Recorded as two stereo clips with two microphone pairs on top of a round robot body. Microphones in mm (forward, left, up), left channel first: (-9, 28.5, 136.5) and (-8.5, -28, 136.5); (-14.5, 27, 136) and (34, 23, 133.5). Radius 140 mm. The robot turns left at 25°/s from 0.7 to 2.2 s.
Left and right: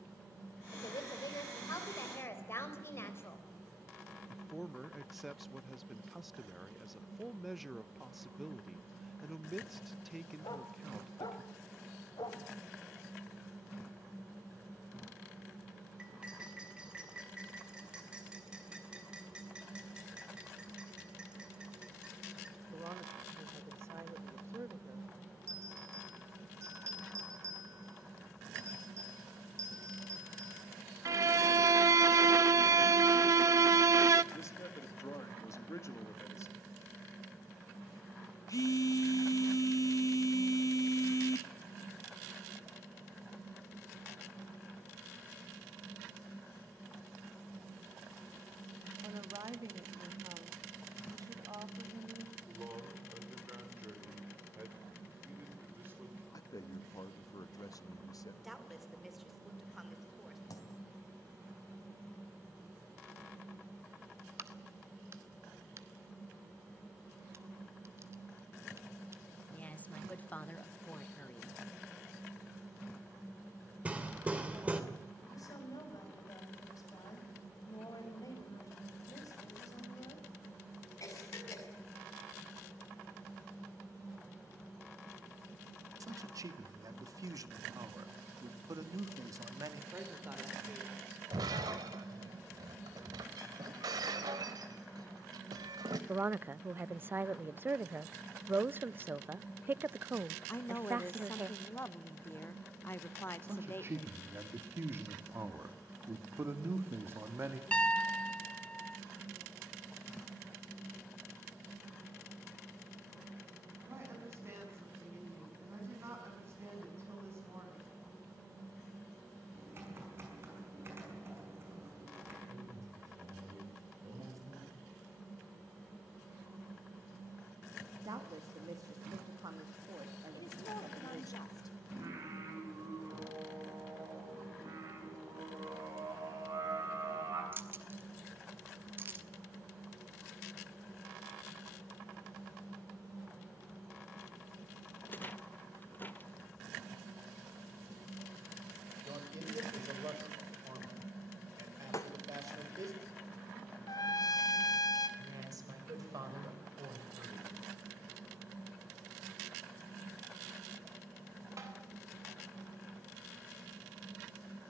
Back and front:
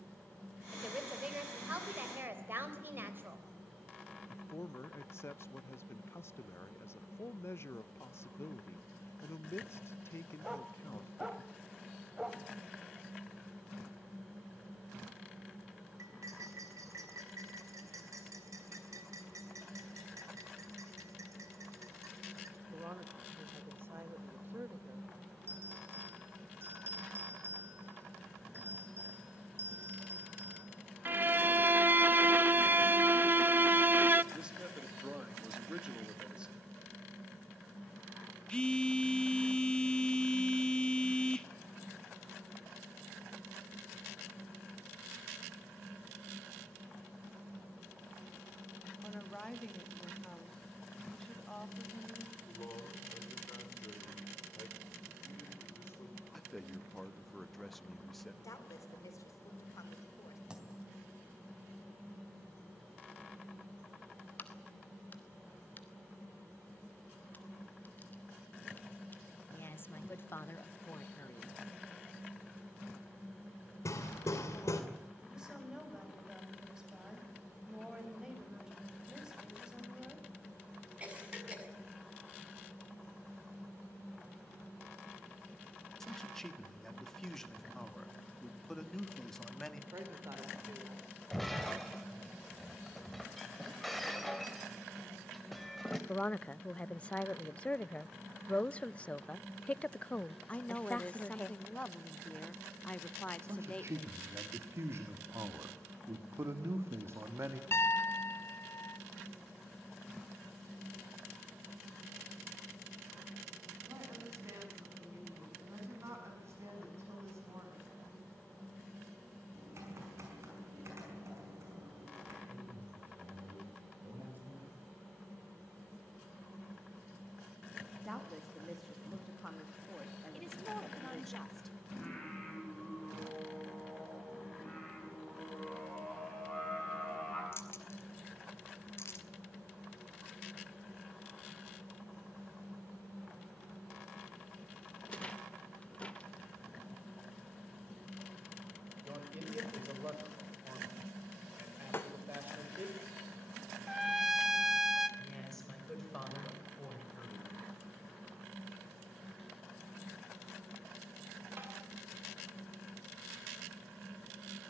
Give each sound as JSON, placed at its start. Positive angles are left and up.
{"t": 0.7, "sound": "a woman speaking", "azimuth_deg": 80, "distance_m": 3.5}
{"t": 4.3, "sound": "a man speaking", "azimuth_deg": -175, "distance_m": 0.6}
{"t": 10.4, "sound": "a dog barking", "azimuth_deg": 75, "distance_m": 1.2}
{"t": 16.0, "sound": "cutlery clinking", "azimuth_deg": -15, "distance_m": 3.0}
{"t": 22.7, "sound": "a woman speaking", "azimuth_deg": -45, "distance_m": 1.0}
{"t": 25.5, "sound": "a bell", "azimuth_deg": -50, "distance_m": 3.0}
{"t": 31.1, "sound": "a violin", "azimuth_deg": -55, "distance_m": 0.5}
{"t": 34.3, "sound": "a man speaking", "azimuth_deg": 65, "distance_m": 2.0}
{"t": 38.5, "sound": "a phone buzzing", "azimuth_deg": 100, "distance_m": 1.6}
{"t": 49.0, "sound": "a woman speaking", "azimuth_deg": -105, "distance_m": 1.7}
{"t": 52.5, "sound": "a man speaking", "azimuth_deg": -145, "distance_m": 4.0}
{"t": 56.3, "sound": "a man speaking", "azimuth_deg": 85, "distance_m": 1.0}
{"t": 58.4, "sound": "a woman speaking", "azimuth_deg": -175, "distance_m": 4.0}
{"t": 60.5, "sound": "a dropped coin", "azimuth_deg": 70, "distance_m": 3.0}
{"t": 64.4, "sound": "a crack", "azimuth_deg": -130, "distance_m": 1.6}
{"t": 69.5, "sound": "a woman speaking", "azimuth_deg": 145, "distance_m": 1.2}
{"t": 73.8, "sound": "hammering", "azimuth_deg": -155, "distance_m": 2.5}
{"t": 75.3, "sound": "a woman speaking", "azimuth_deg": 70, "distance_m": 6.5}
{"t": 81.0, "sound": "a cough", "azimuth_deg": 60, "distance_m": 6.5}
{"t": 86.0, "sound": "a man speaking", "azimuth_deg": -100, "distance_m": 1.7}
{"t": 89.9, "sound": "a woman speaking", "azimuth_deg": -30, "distance_m": 3.5}
{"t": 91.3, "sound": "breaking glass", "azimuth_deg": -100, "distance_m": 0.7}
{"t": 96.1, "sound": "a woman speaking", "azimuth_deg": -125, "distance_m": 0.5}
{"t": 100.5, "sound": "a woman speaking", "azimuth_deg": 115, "distance_m": 1.1}
{"t": 103.4, "sound": "a man speaking", "azimuth_deg": -40, "distance_m": 1.5}
{"t": 107.7, "sound": "a piano", "azimuth_deg": 160, "distance_m": 0.8}
{"t": 113.9, "sound": "a woman speaking", "azimuth_deg": -40, "distance_m": 7.0}
{"t": 119.5, "sound": "typing on a keyboard", "azimuth_deg": -40, "distance_m": 6.0}
{"t": 122.5, "sound": "a man speaking", "azimuth_deg": -60, "distance_m": 6.0}
{"t": 128.0, "sound": "a woman speaking", "azimuth_deg": -90, "distance_m": 1.7}
{"t": 130.3, "sound": "a woman speaking", "azimuth_deg": 90, "distance_m": 2.0}
{"t": 131.9, "sound": "singing", "azimuth_deg": -100, "distance_m": 9.0}
{"t": 137.5, "sound": "keys jangling", "azimuth_deg": -145, "distance_m": 1.2}
{"t": 145.0, "sound": "a rattle", "azimuth_deg": 120, "distance_m": 1.0}
{"t": 149.1, "sound": "a man speaking", "azimuth_deg": -60, "distance_m": 4.0}
{"t": 151.9, "sound": "breaking glass", "azimuth_deg": 130, "distance_m": 0.9}
{"t": 153.9, "sound": "a trumpet", "azimuth_deg": 80, "distance_m": 1.5}
{"t": 155.2, "sound": "a woman speaking", "azimuth_deg": -100, "distance_m": 4.5}
{"t": 161.6, "sound": "tapping", "azimuth_deg": -50, "distance_m": 3.5}